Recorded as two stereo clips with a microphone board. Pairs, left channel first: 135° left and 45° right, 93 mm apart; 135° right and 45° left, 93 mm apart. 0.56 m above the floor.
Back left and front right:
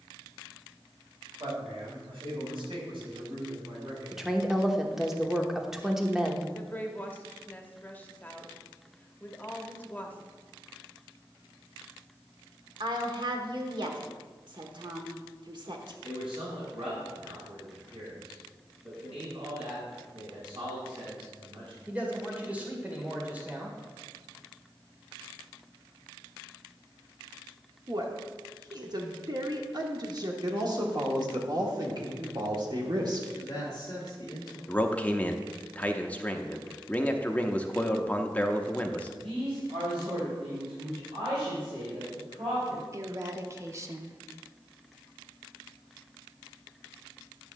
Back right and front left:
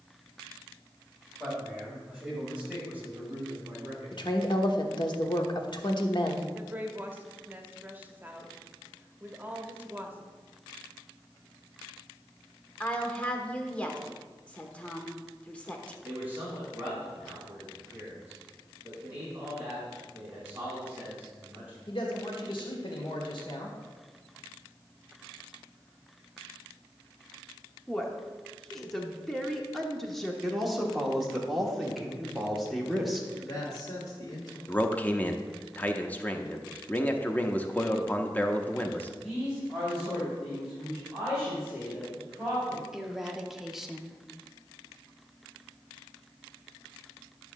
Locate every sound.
1.4 s a man speaking: 40° right, 4 m; by 4.3 s 20° right, 3 m
4.1 s a woman speaking: 130° right, 1.0 m
6.5 s a woman speaking: 85° left, 0.9 m
12.8 s a woman speaking: 60° right, 1.2 m
16.0 s a man speaking: 25° right, 3.5 m
21.9 s a man speaking: 120° right, 1.8 m
27.9 s a woman speaking: 50° right, 0.9 m
30.4 s a man speaking: 45° right, 1.5 m
33.4 s a man speaking: straight behind, 1.5 m
34.7 s a man speaking: 175° right, 0.6 m
39.2 s a man speaking: 35° right, 4.5 m
42.9 s a woman speaking: 40° right, 0.8 m